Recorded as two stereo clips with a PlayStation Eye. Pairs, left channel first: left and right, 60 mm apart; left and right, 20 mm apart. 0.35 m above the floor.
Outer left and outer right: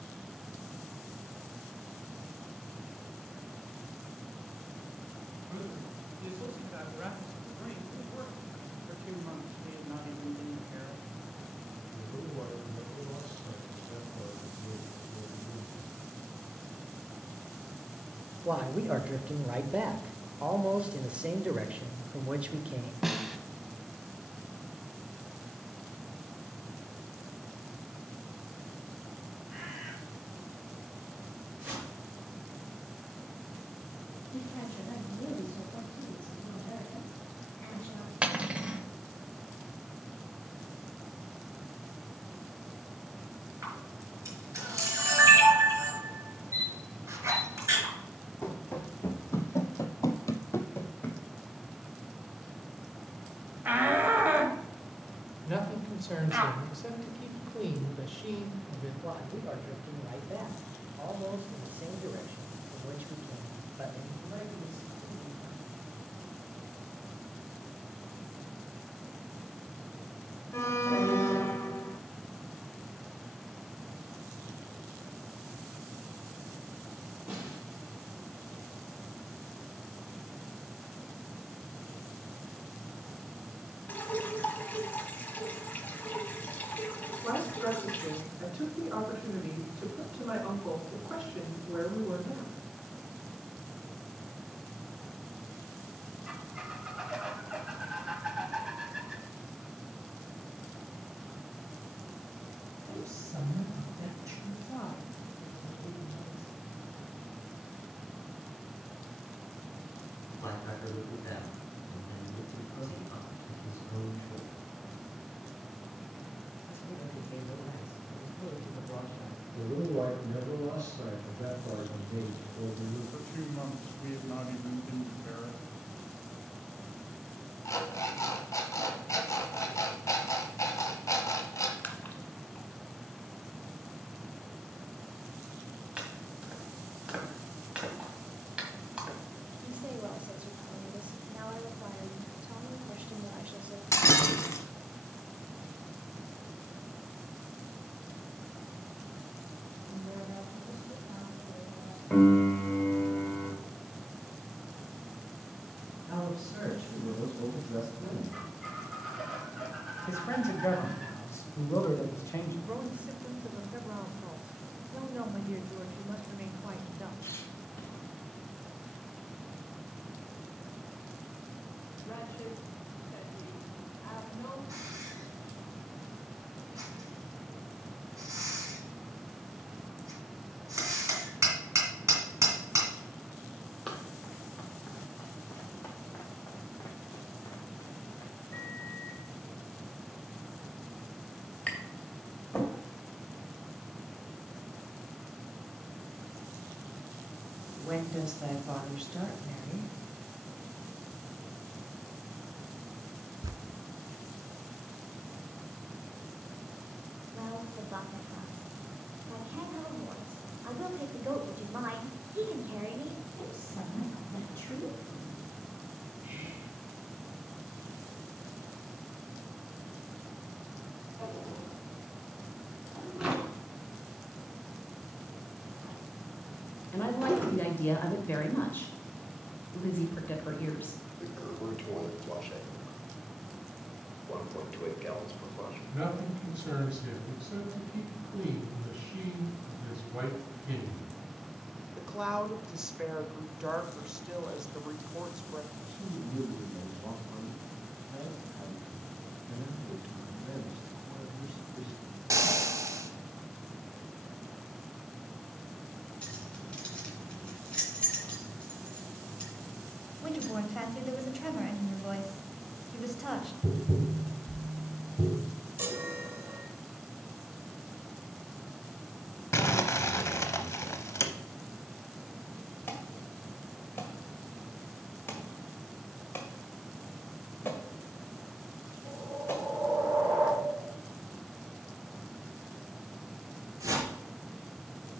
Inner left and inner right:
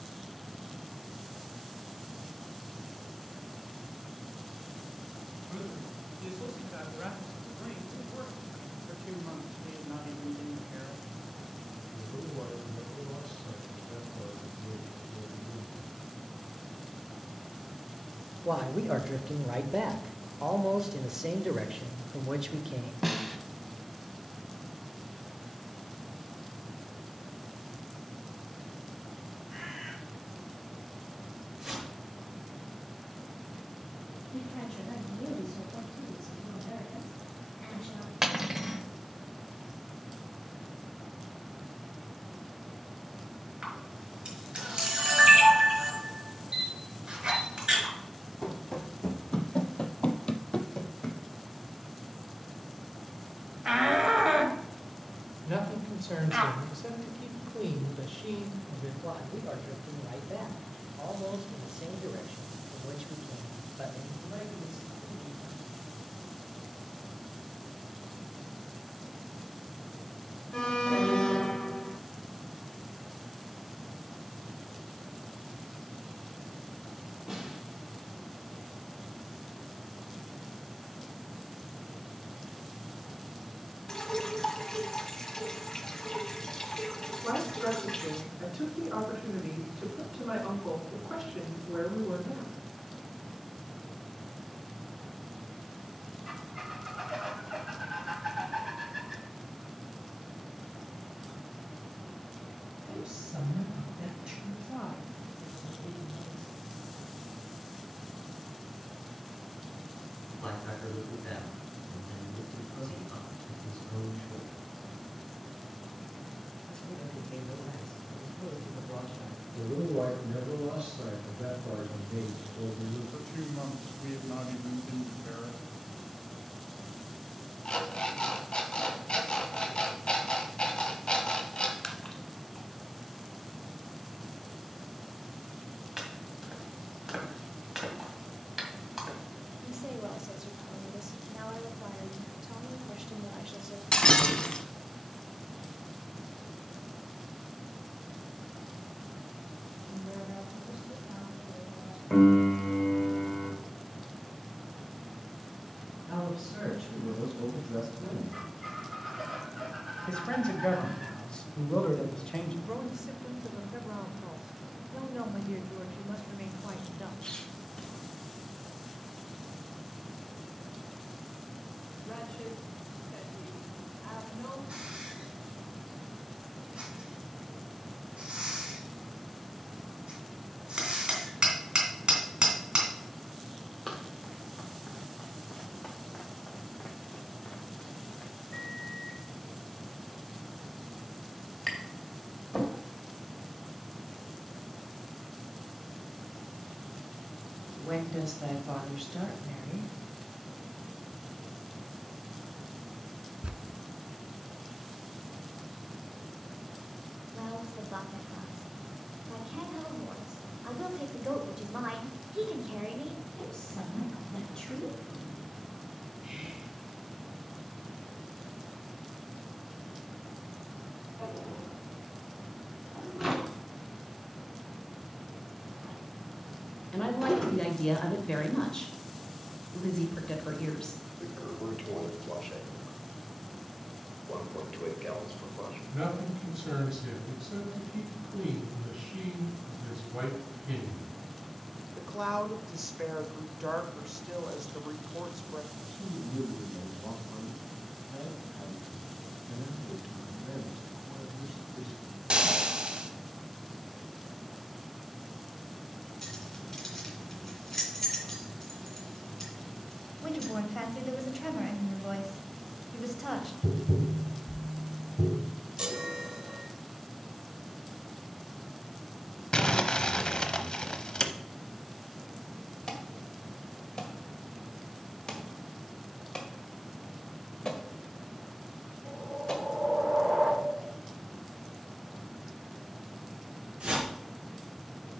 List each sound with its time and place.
5.5 s a man speaking: 45° right (ahead or behind), 2.5 m; by 8.8 s 45° left (ahead or behind), 1.5 m
8.9 s a man speaking: 25° right (ahead or behind), 1.2 m
11.9 s a man speaking: 10° left (ahead or behind), 2.5 m
18.4 s a man speaking: 20° right (ahead or behind), 0.9 m
23.0 s a snare drum: 5° right (ahead or behind), 0.7 m
29.5 s a bird: centre (ahead or behind), 3 m
31.6 s a whoosh: 30° right (ahead or behind), 4.5 m
34.3 s a woman speaking: 20° left (ahead or behind), 2 m
38.2 s cutlery clinking: 20° right (ahead or behind), 0.7 m
43.6 s a camera shutter: 50° right (ahead or behind), 5 m
47.1 s a zipper: 50° right (ahead or behind), 2.5 m
48.4 s running footsteps: 25° left (ahead or behind), 1.7 m
53.6 s a shout: 30° right (ahead or behind), 1.4 m
55.5 s a man speaking: centre (ahead or behind), 1.4 m
59.0 s a man speaking: 30° right (ahead or behind), 1.0 m
64.2 s a man speaking: 30° right (ahead or behind), 1.7 m
70.5 s an alarm: 45° left (ahead or behind), 0.8 m
77.3 s a snare drum: 30° right (ahead or behind), 4.5 m
83.9 s dripping: 30° left (ahead or behind), 0.9 m
87.2 s a woman speaking: 20° right (ahead or behind), 4 m
96.3 s a squeak: 15° right (ahead or behind), 0.9 m
102.8 s a woman speaking: 60° right (ahead or behind), 5 m
104.5 s a woman speaking: 35° left (ahead or behind), 1.5 m
110.4 s a man speaking: 50° left (ahead or behind), 4 m
116.7 s a man speaking: 40° left (ahead or behind), 2 m
119.5 s a man speaking: 50° right (ahead or behind), 4 m
123.1 s a man speaking: 15° left (ahead or behind), 1.3 m
127.7 s an alarm clock: 60° left (ahead or behind), 1.8 m
131.8 s a splash: 30° left (ahead or behind), 1.2 m
136.0 s chopping: 20° right (ahead or behind), 2 m
139.6 s a woman speaking: 25° right (ahead or behind), 0.9 m
143.9 s breaking glass: 55° left (ahead or behind), 0.8 m
149.9 s a woman speaking: 65° right (ahead or behind), 3 m
152.1 s a piano: 15° left (ahead or behind), 1.6 m
156.1 s a man speaking: 5° right (ahead or behind), 3.5 m
158.3 s a squeak: 10° right (ahead or behind), 2.5 m
160.1 s a man speaking: 45° left (ahead or behind), 1.4 m
162.7 s a woman speaking: 25° right (ahead or behind), 0.9 m
167.2 s a squeak: 45° left (ahead or behind), 1.1 m
172.0 s a woman speaking: 30° left (ahead or behind), 1.7 m
174.7 s a hiss: 65° right (ahead or behind), 4.5 m
180.8 s hammering: 55° right (ahead or behind), 2.5 m
183.9 s running footsteps: 5° left (ahead or behind), 2.5 m; by 188.3 s 65° left (ahead or behind), 3 m
188.5 s a microwave: 40° left (ahead or behind), 1.5 m
191.7 s tapping: 20° left (ahead or behind), 2 m
197.8 s a woman speaking: 15° right (ahead or behind), 1.5 m
203.4 s tearing paper: 80° right, 0.7 m
207.3 s a woman speaking: 35° right (ahead or behind), 1.6 m
213.3 s a woman speaking: 30° left (ahead or behind), 3.5 m
216.2 s whispering: 35° right (ahead or behind), 1.5 m
221.2 s a drawer: 10° right (ahead or behind), 2.5 m
226.9 s a woman speaking: 30° left (ahead or behind), 1.6 m
231.2 s a toilet flushing: 5° left (ahead or behind), 1.4 m
235.9 s a man speaking: 25° right (ahead or behind), 4.5 m
242.0 s a woman speaking: 10° right (ahead or behind), 0.9 m
245.7 s a man speaking: 15° right (ahead or behind), 2 m
252.3 s frying: 60° right (ahead or behind), 0.9 m
256.2 s keys jangling: 20° left (ahead or behind), 2.5 m
260.2 s a woman speaking: centre (ahead or behind), 1.5 m
263.6 s tapping: 40° right (ahead or behind), 1.6 m
265.8 s a chime: 40° right (ahead or behind), 0.8 m
269.5 s crumpling: 50° left (ahead or behind), 0.7 m
272.9 s an alarm: 35° left (ahead or behind), 1.7 m
279.1 s a whoosh: 40° right (ahead or behind), 3 m
283.8 s a whoosh: 60° right (ahead or behind), 3 m